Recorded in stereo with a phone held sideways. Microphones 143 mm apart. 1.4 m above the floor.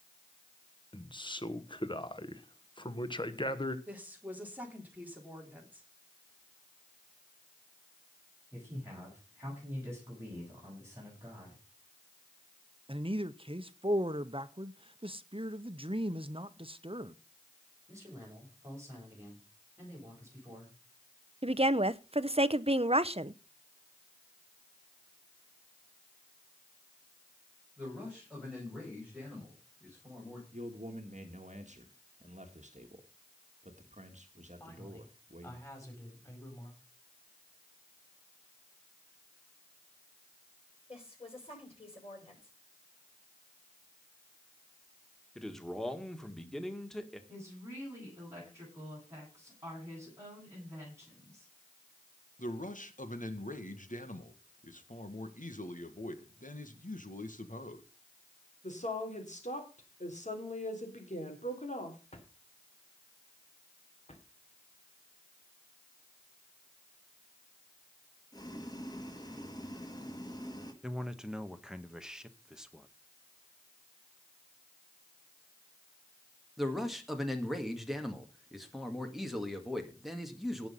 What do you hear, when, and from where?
0.9 s a man speaking: 35° left (ahead or behind), 1.3 m
3.9 s a woman speaking: 10° right (ahead or behind), 3.5 m
8.5 s a man speaking: 15° right (ahead or behind), 8.5 m
12.9 s a man speaking: 40° right (ahead or behind), 0.8 m
17.9 s a man speaking: 20° right (ahead or behind), 9 m
21.4 s a woman speaking: 45° right (ahead or behind), 0.6 m
27.8 s a man speaking: 10° right (ahead or behind), 8 m
30.5 s a man speaking: 60° right (ahead or behind), 1.7 m
34.6 s a woman speaking: 20° left (ahead or behind), 5 m
40.9 s a woman speaking: 45° left (ahead or behind), 6.5 m
45.4 s a man speaking: 5° left (ahead or behind), 1.8 m
47.3 s a woman speaking: 20° right (ahead or behind), 10 m
52.4 s a man speaking: 70° left (ahead or behind), 1.7 m
58.6 s a woman speaking: 60° left (ahead or behind), 3.5 m
62.1 s a drawer: 50° left (ahead or behind), 2.5 m
68.3 s boiling: 30° left (ahead or behind), 2 m
70.8 s a man speaking: 5° right (ahead or behind), 1.3 m
76.6 s a man speaking: centre (ahead or behind), 1.8 m